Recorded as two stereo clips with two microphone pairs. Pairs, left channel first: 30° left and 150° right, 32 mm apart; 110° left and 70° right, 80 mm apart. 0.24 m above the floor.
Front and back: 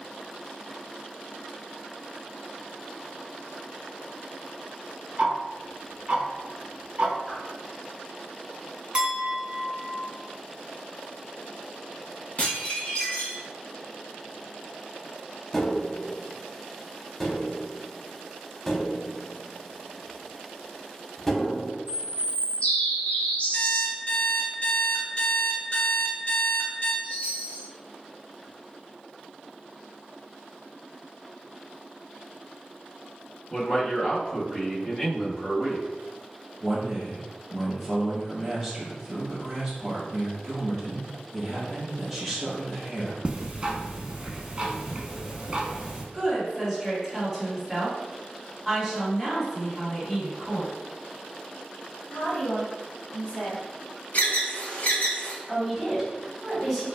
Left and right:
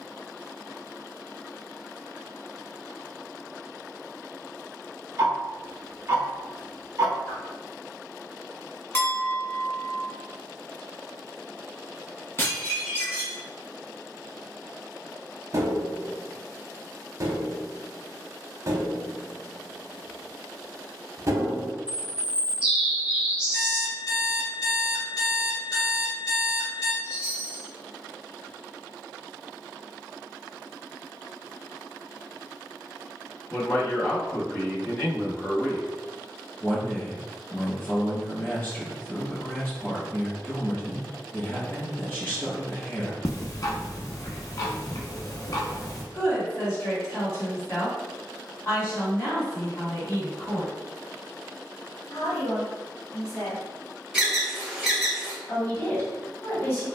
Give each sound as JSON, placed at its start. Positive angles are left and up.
{"t": 5.2, "sound": "ticking", "azimuth_deg": -110, "distance_m": 0.7}
{"t": 7.3, "sound": "a whoosh", "azimuth_deg": 180, "distance_m": 1.3}
{"t": 8.9, "sound": "a clink", "azimuth_deg": 160, "distance_m": 1.6}
{"t": 12.4, "sound": "dishes clattering", "azimuth_deg": 55, "distance_m": 1.2}
{"t": 15.5, "sound": "tapping", "azimuth_deg": -40, "distance_m": 0.5}
{"t": 21.9, "sound": "a bird", "azimuth_deg": 10, "distance_m": 1.2}
{"t": 23.5, "sound": "an alarm clock", "azimuth_deg": 70, "distance_m": 1.6}
{"t": 27.0, "sound": "a chime", "azimuth_deg": -5, "distance_m": 1.2}
{"t": 33.5, "sound": "a man speaking", "azimuth_deg": 55, "distance_m": 1.7}
{"t": 36.6, "sound": "a man speaking", "azimuth_deg": 115, "distance_m": 0.9}
{"t": 43.2, "sound": "ticking", "azimuth_deg": 150, "distance_m": 0.7}
{"t": 46.1, "sound": "a woman speaking", "azimuth_deg": 120, "distance_m": 1.8}
{"t": 52.1, "sound": "a woman speaking", "azimuth_deg": 70, "distance_m": 1.9}
{"t": 54.1, "sound": "an alarm", "azimuth_deg": 20, "distance_m": 1.9}
{"t": 55.5, "sound": "a woman speaking", "azimuth_deg": 120, "distance_m": 1.5}